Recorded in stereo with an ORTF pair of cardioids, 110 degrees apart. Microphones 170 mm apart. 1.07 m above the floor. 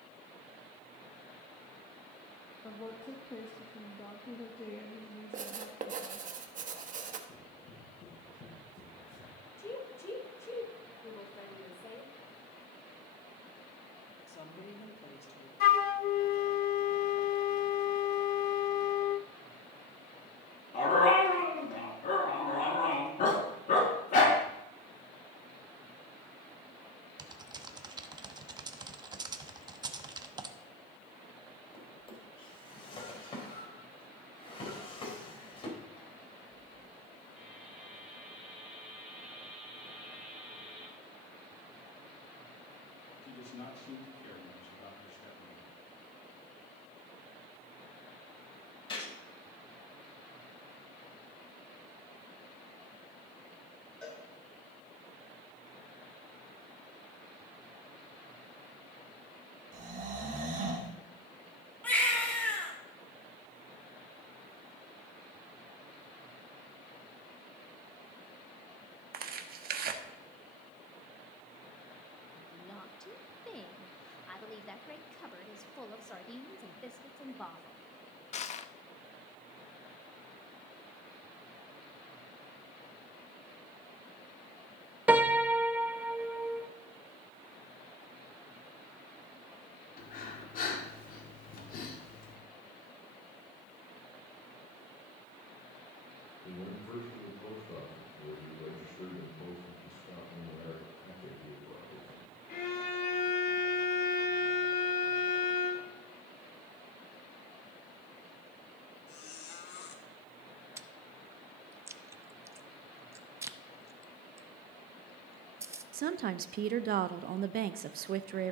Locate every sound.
2.6 s a woman speaking: 15° left, 1.5 m
5.3 s writing: 45° right, 1.3 m
7.3 s running footsteps: 30° left, 6.5 m
9.6 s a woman speaking: 15° left, 3.5 m
14.3 s a woman speaking: 35° left, 2 m
15.6 s a flute: 55° left, 0.6 m
20.7 s a dog barking: 45° left, 5 m
27.2 s typing on a keyboard: 25° right, 0.9 m
31.7 s a drawer: 30° left, 3 m
37.4 s a buzzer: 5° right, 3.5 m
43.2 s a man speaking: 35° left, 6.5 m
48.9 s a gunshot: 30° left, 6.5 m
54.0 s a cowbell: 5° left, 7 m
59.7 s snoring: 45° right, 3.5 m
61.8 s a baby crying: 10° left, 3 m
69.1 s tearing paper: 60° right, 1.2 m
72.3 s a woman speaking: 5° left, 1.0 m
78.3 s crushing: 40° left, 0.7 m
85.1 s a piano: 10° right, 0.5 m
90.0 s breathing: 50° left, 1.9 m
96.4 s a man speaking: 30° left, 3.5 m
102.5 s a violin: 55° left, 4 m
109.1 s a squeak: 70° left, 1.3 m
110.8 s chewing: 15° right, 0.6 m
115.9 s a woman speaking: 55° right, 0.6 m